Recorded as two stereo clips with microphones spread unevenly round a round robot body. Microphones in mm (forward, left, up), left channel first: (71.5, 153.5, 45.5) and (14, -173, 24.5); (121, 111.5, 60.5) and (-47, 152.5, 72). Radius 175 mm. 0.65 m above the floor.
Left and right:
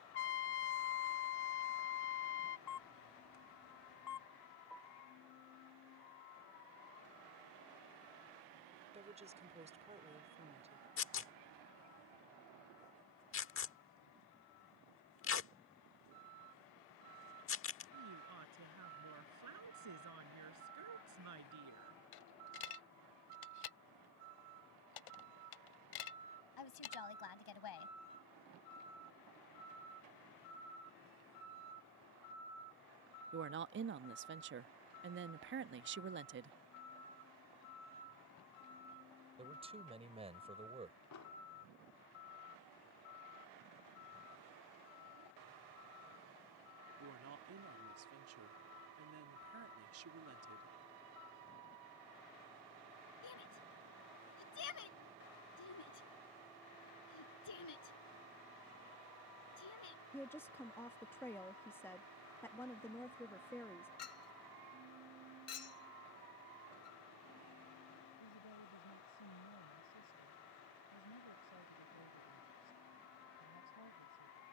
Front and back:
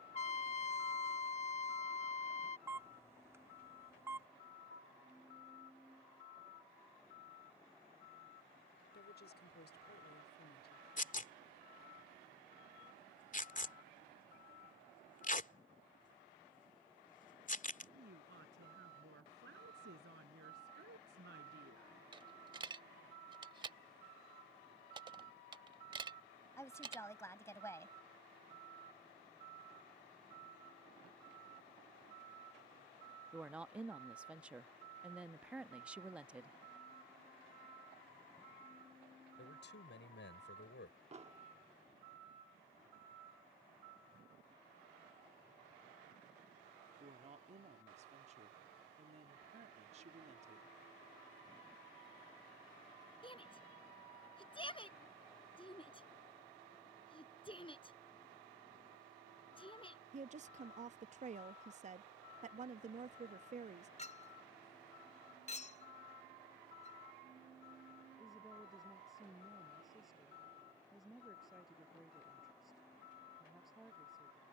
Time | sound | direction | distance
0.1 | a trumpet | 35° left | ?
2.7 | a camera shutter | 90° left | ?
4.7 | a piano | 5° right | ?
8.9 | a woman speaking | 30° right | ?
11.0 | tearing paper | 30° left | ?
17.9 | a woman speaking | 145° right | ?
22.1 | a dropped coin | 105° left | ?
26.6 | a woman speaking | 60° left | ?
33.3 | a woman speaking | 110° right | ?
39.4 | a man speaking | 30° right | ?
41.1 | an explosion | 115° left | ?
47.0 | a woman speaking | 140° right | ?
53.2 | a shout | 45° left | ?
60.1 | a woman speaking | 165° left | ?
64.0 | a clink | 35° left | ?
68.2 | a woman speaking | 80° left | ?